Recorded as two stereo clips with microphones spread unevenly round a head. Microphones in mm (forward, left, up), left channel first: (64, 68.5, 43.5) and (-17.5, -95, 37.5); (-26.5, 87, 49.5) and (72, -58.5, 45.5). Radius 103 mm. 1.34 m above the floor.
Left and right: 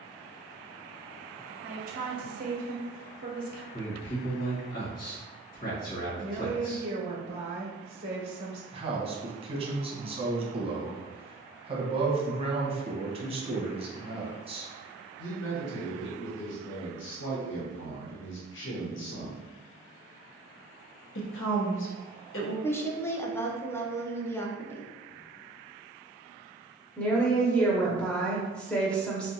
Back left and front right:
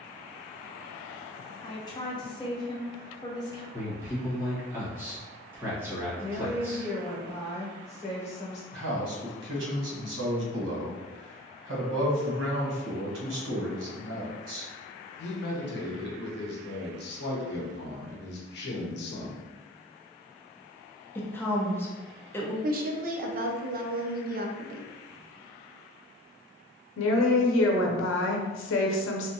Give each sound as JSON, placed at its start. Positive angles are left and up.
{"t": 1.6, "sound": "a woman speaking", "azimuth_deg": -165, "distance_m": 0.6}
{"t": 3.7, "sound": "a man speaking", "azimuth_deg": 20, "distance_m": 1.6}
{"t": 6.2, "sound": "a woman speaking", "azimuth_deg": 180, "distance_m": 0.7}
{"t": 8.7, "sound": "a man speaking", "azimuth_deg": -55, "distance_m": 1.1}
{"t": 15.2, "sound": "a man speaking", "azimuth_deg": 100, "distance_m": 0.7}
{"t": 21.1, "sound": "a woman speaking", "azimuth_deg": 45, "distance_m": 0.8}
{"t": 22.6, "sound": "a woman speaking", "azimuth_deg": -15, "distance_m": 0.5}
{"t": 27.0, "sound": "a woman speaking", "azimuth_deg": 150, "distance_m": 0.6}